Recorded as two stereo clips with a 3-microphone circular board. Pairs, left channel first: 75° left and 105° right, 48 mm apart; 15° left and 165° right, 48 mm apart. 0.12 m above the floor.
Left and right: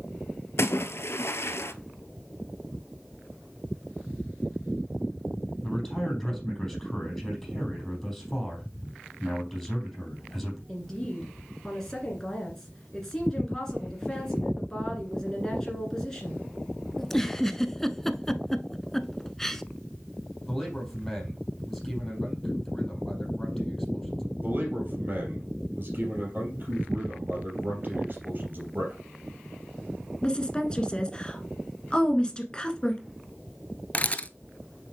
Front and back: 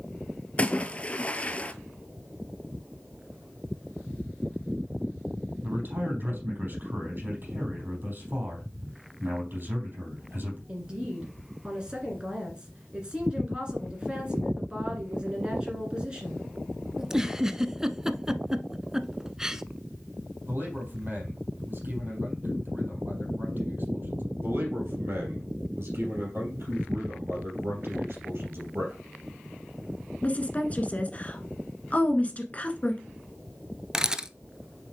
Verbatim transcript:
The retired dressmaker's courage had carried her thus far. Now it deserted her as a... Indeed. On a second glance, it seemed impossible to fancy that the body was in a natural position. The labor of men was given an uncouth rhythm by the grunting explosions of... The labor of men was given an uncouth rhythm by the grunting explosions of breath. Missus Spencer says, "Oh, Mister Cuthbert,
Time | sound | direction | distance
0.6 | a splash | 75° left | 0.6 m
5.6 | a man speaking | 155° left | 4.5 m
10.7 | a woman speaking | 145° left | 1.9 m
17.0 | a giggle | 140° left | 0.5 m
20.5 | a man speaking | 155° left | 4.5 m
24.4 | a man speaking | 145° right | 3 m
30.2 | a woman speaking | 25° left | 1.3 m
33.9 | a camera shutter | 125° left | 0.5 m